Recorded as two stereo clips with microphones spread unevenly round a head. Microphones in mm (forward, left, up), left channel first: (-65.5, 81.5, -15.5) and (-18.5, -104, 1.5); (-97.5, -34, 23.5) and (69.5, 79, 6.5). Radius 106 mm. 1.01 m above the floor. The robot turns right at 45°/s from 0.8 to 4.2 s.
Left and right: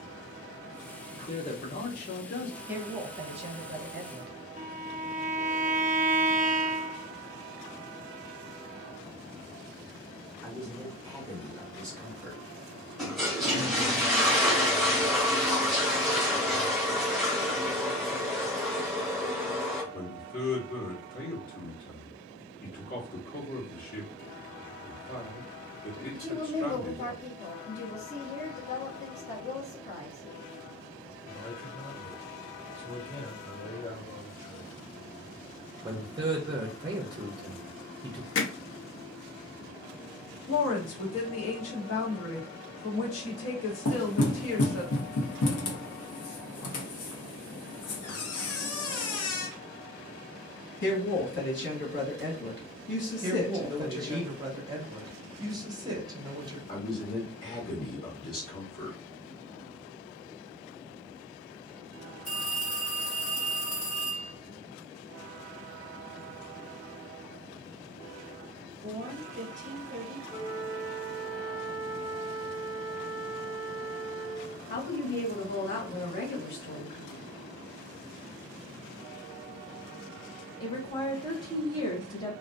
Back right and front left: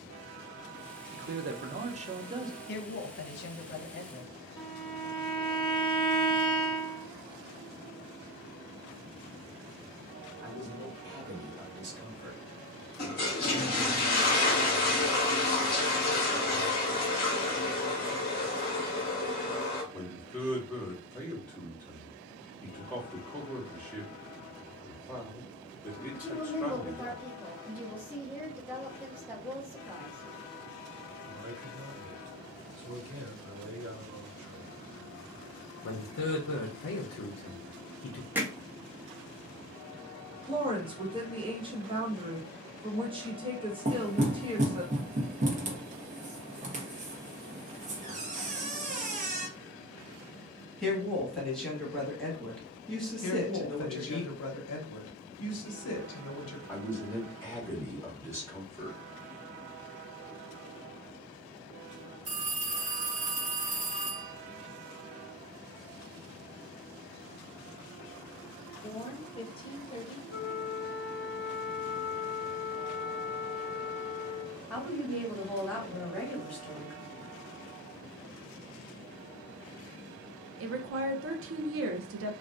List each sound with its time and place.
1.1 s a man speaking: 40° left, 0.5 m; by 2.6 s 105° left, 0.5 m
2.7 s a woman speaking: 160° right, 0.6 m; by 4.4 s 95° right, 0.6 m
4.6 s a violin: 90° right, 0.5 m
10.4 s a man speaking: 25° left, 1.2 m
13.0 s a toilet flushing: 170° right, 1.1 m
19.9 s a man speaking: 130° left, 1.0 m
26.1 s a woman speaking: 105° left, 0.9 m
31.3 s a man speaking: 45° left, 1.4 m
35.8 s a man speaking: 145° right, 0.5 m
38.4 s hammering: 115° left, 0.6 m
40.5 s a woman speaking: 100° left, 1.1 m
43.9 s knocking: 90° left, 0.7 m
50.8 s a woman speaking: 125° left, 1.4 m
53.2 s a woman speaking: 150° right, 0.7 m
56.7 s a man speaking: 135° left, 1.1 m
62.2 s a phone ringing: 45° left, 1.4 m
68.8 s a woman speaking: 95° right, 0.6 m
70.3 s a flute: 55° left, 1.5 m
74.7 s a woman speaking: 130° left, 1.4 m
80.6 s a woman speaking: 35° left, 0.6 m